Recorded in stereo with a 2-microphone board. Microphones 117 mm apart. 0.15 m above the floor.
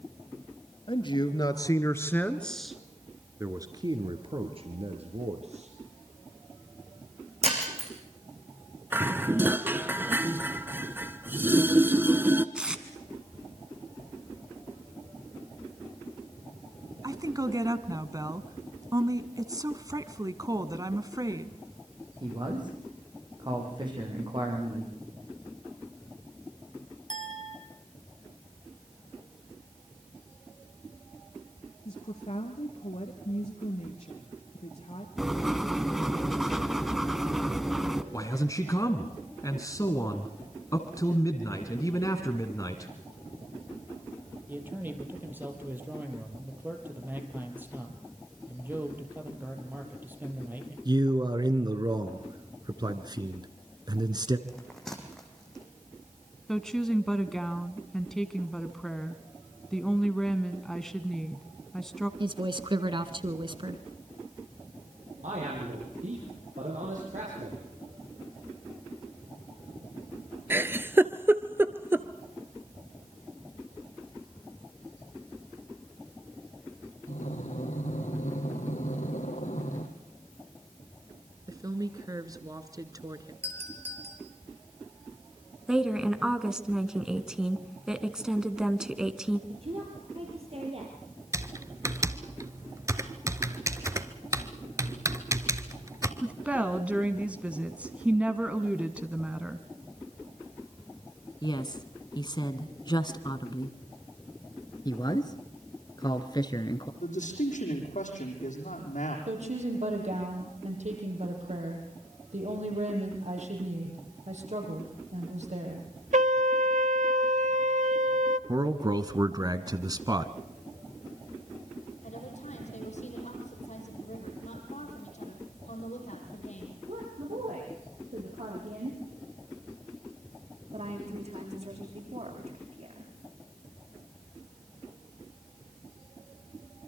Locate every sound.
0.9 s a man speaking: 40° left (ahead or behind), 2.5 m; by 5.7 s 60° right (ahead or behind), 3.5 m
7.4 s breaking glass: 55° right (ahead or behind), 6.5 m
8.9 s dishes clattering: 15° right (ahead or behind), 1.0 m
12.6 s tape being pulled: 5° right (ahead or behind), 1.4 m
17.0 s a woman speaking: 30° right (ahead or behind), 1.3 m
22.2 s a man speaking: 40° right (ahead or behind), 7.5 m
27.1 s a clink: 75° right (ahead or behind), 4.5 m
31.9 s a woman speaking: 65° left (ahead or behind), 2 m
35.2 s writing: 5° right (ahead or behind), 1.3 m
38.1 s a man speaking: 25° left (ahead or behind), 1.9 m
44.5 s a man speaking: 15° right (ahead or behind), 4 m
50.9 s a man speaking: 35° right (ahead or behind), 1.6 m
54.5 s a bell: 5° left (ahead or behind), 4.5 m
56.5 s a woman speaking: 5° left (ahead or behind), 1.1 m
62.2 s a woman speaking: 40° right (ahead or behind), 1.5 m
65.2 s a man speaking: 75° right (ahead or behind), 6.5 m
70.5 s a giggle: 20° right (ahead or behind), 1.0 m
77.1 s breathing: 75° left (ahead or behind), 3.5 m
81.5 s a woman speaking: 30° right (ahead or behind), 2 m
83.4 s a doorbell: 20° left (ahead or behind), 4.5 m
85.7 s a woman speaking: 5° right (ahead or behind), 1.5 m
89.5 s a woman speaking: 55° right (ahead or behind), 4.5 m
91.3 s typing on a keyboard: 25° right (ahead or behind), 1.2 m
96.2 s a woman speaking: 10° right (ahead or behind), 1.1 m
101.4 s a woman speaking: 35° left (ahead or behind), 1.6 m
104.8 s a man speaking: 35° left (ahead or behind), 1.9 m
107.0 s a man speaking: 80° left, 6.5 m
109.3 s a woman speaking: 65° right (ahead or behind), 6 m
116.1 s a trumpet: 80° right, 0.7 m
118.5 s a man speaking: 30° right (ahead or behind), 1.3 m
122.0 s a woman speaking: 65° left (ahead or behind), 7 m
126.9 s a woman speaking: 75° right (ahead or behind), 6.5 m
130.7 s a woman speaking: 60° right (ahead or behind), 8.5 m